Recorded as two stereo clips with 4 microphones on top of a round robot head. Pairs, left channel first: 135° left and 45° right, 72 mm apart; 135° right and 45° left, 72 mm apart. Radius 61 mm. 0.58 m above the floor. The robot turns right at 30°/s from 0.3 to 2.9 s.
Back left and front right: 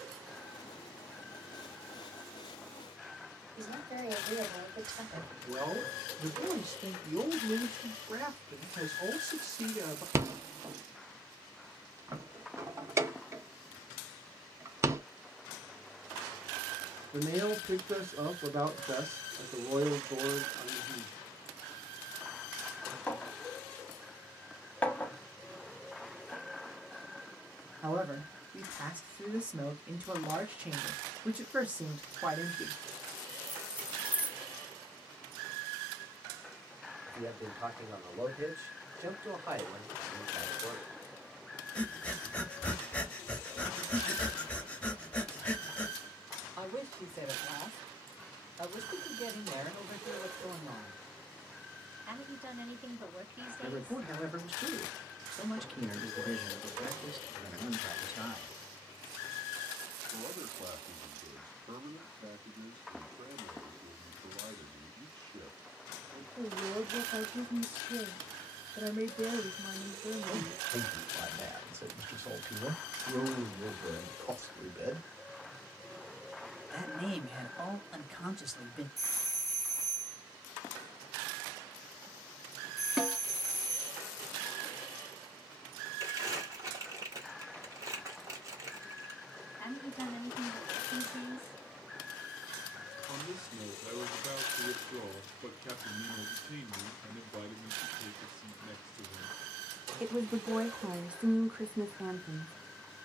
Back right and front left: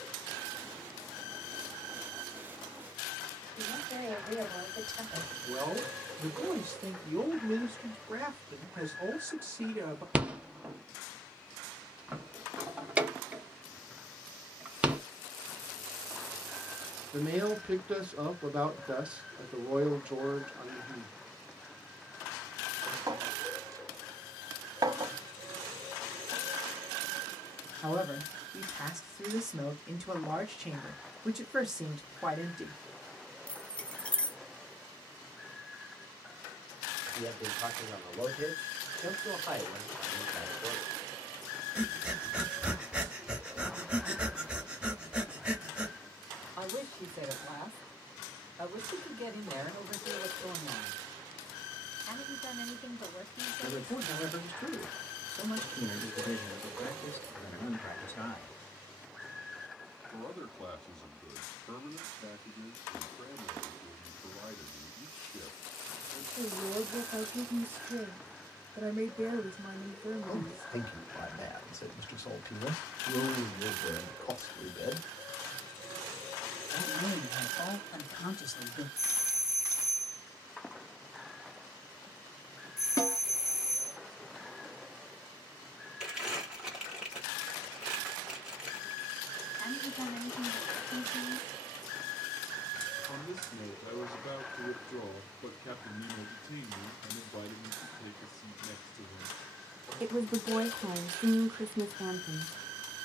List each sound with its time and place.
3.6 s a woman speaking: 60° right, 2.0 m
5.4 s a man speaking: 5° right, 1.1 m
10.1 s a rattle: 20° right, 0.6 m
17.1 s a man speaking: 20° right, 0.9 m
23.1 s a clink: 65° left, 0.6 m
27.8 s a man speaking: 25° right, 0.8 m
33.5 s keys jangling: 90° right, 0.7 m
37.1 s a man speaking: 10° right, 1.6 m
41.8 s breathing: 95° left, 0.8 m
46.6 s a man speaking: 70° right, 1.8 m
52.1 s a woman speaking: 95° right, 1.0 m
53.6 s a man speaking: 135° right, 1.0 m
60.1 s a man speaking: 55° right, 1.4 m
66.4 s a woman speaking: 5° left, 1.1 m
70.3 s a man speaking: 95° right, 1.5 m
76.7 s a man speaking: 130° right, 1.1 m
79.0 s a doorbell: 45° right, 1.9 m
83.0 s a snare drum: 125° right, 1.6 m
86.0 s crumpling: 35° right, 1.4 m
89.6 s a woman speaking: straight behind, 1.1 m
93.1 s a man speaking: 125° right, 1.6 m
100.0 s a woman speaking: 10° left, 0.6 m